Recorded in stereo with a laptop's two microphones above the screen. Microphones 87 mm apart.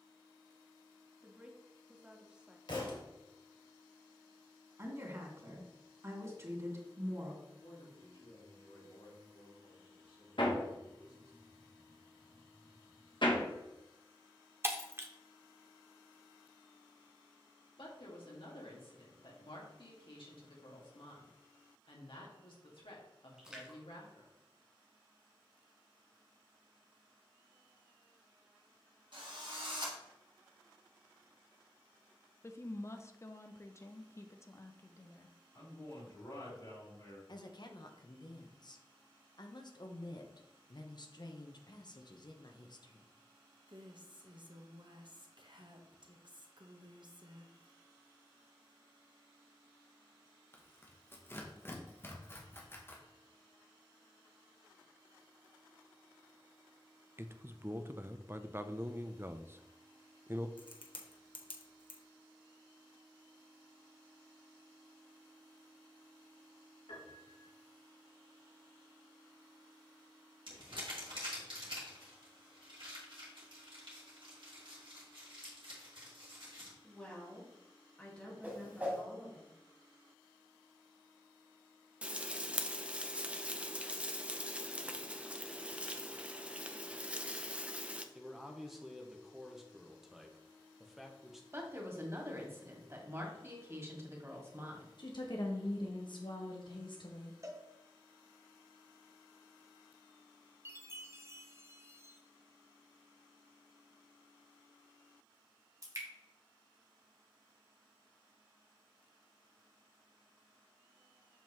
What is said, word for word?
The brick was out of sight. Under Hackler, I was treated morally. But there was another incident that marked the occasion to the girl's mind, and that was the threat of deadly rapper. But if you must go on preaching, keep it till after dinner. I'm going to drive down there. As I cannot convince, I must omit many strange passages in my history. This is a West-kept exclusive. It was brought about by the Babylonian gods. You know, well, I don't remember all of it. They were obviously of the chorus girl type, a fact which... But there was another incident that marked the occasion to the girl's mind. She took it unheeding and swallowed it hastily.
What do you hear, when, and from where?
1.2 s a woman speaking: 10° right (ahead or behind), 1.4 m
2.7 s a thud: 65° left (ahead or behind), 2.5 m
4.8 s a woman speaking: 35° right (ahead or behind), 2.5 m
7.4 s a man speaking: 70° left (ahead or behind), 3 m
10.4 s hammering: 60° left (ahead or behind), 1.1 m
14.6 s breaking glass: 25° right (ahead or behind), 0.9 m
17.8 s a woman speaking: 70° left (ahead or behind), 2.0 m
23.4 s a splash: 10° right (ahead or behind), 1.6 m
29.1 s a drill: 55° right (ahead or behind), 1.7 m
32.4 s a woman speaking: 30° left (ahead or behind), 0.6 m
35.5 s a man speaking: 40° left (ahead or behind), 3 m
37.3 s a woman speaking: 50° left (ahead or behind), 1.0 m
43.7 s a woman speaking: 60° right (ahead or behind), 1.2 m
50.5 s tearing paper: 25° left (ahead or behind), 1.0 m
57.2 s a man speaking: 25° right (ahead or behind), 0.5 m
60.6 s a crack: 70° left (ahead or behind), 1.3 m
66.9 s a piano: 75° left (ahead or behind), 3 m
70.5 s crumpling: 65° right (ahead or behind), 2.5 m
76.8 s a woman speaking: 15° left (ahead or behind), 1.8 m
78.4 s a whoosh: 20° right (ahead or behind), 1.4 m
82.0 s frying: 15° right (ahead or behind), 0.6 m
88.2 s a man speaking: 5° right (ahead or behind), 0.8 m
91.5 s a woman speaking: 30° right (ahead or behind), 2 m
95.0 s a woman speaking: 60° left (ahead or behind), 0.8 m
97.4 s a cowbell: 35° right (ahead or behind), 0.8 m
100.7 s a chime: 30° right (ahead or behind), 0.7 m
105.8 s dripping: 35° right (ahead or behind), 1.4 m